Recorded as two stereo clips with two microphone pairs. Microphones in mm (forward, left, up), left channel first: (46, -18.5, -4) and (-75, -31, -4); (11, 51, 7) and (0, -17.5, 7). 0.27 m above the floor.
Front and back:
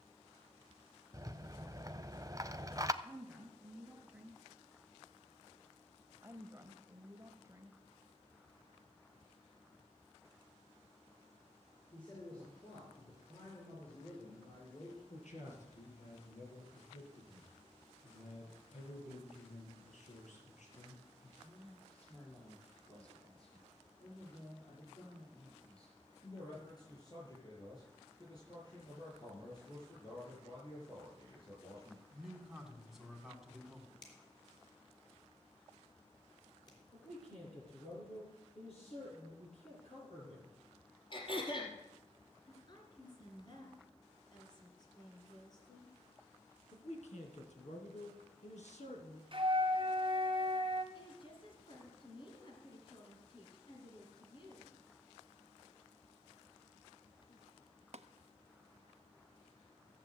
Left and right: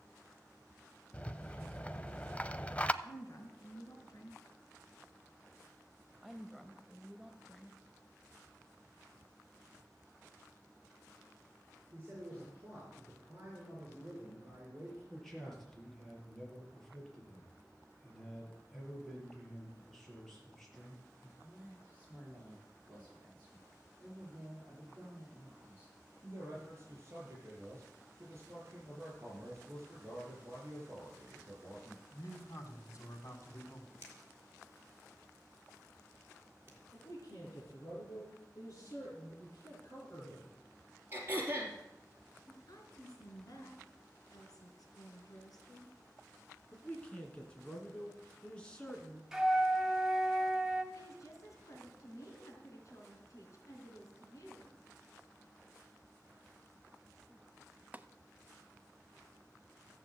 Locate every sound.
1.1 s a rattle: 140° left, 0.5 m
3.0 s a woman speaking: 110° left, 2.5 m
6.2 s a woman speaking: 170° left, 1.2 m
11.9 s a man speaking: 40° right, 5 m
15.1 s a man speaking: 5° right, 5.5 m
21.4 s a man speaking: 30° right, 6.5 m
26.2 s a man speaking: 50° right, 8.5 m
32.1 s a man speaking: 100° left, 3 m
34.0 s a finger snap: 45° right, 3.5 m
36.9 s a man speaking: 40° left, 5 m
41.1 s throat clearing: 40° right, 3 m
42.5 s a woman speaking: 60° left, 3.5 m
46.7 s a man speaking: 10° left, 2.5 m
49.3 s a flute: straight behind, 1.2 m
50.9 s a woman speaking: 50° left, 3.5 m
57.9 s tapping: 165° right, 0.5 m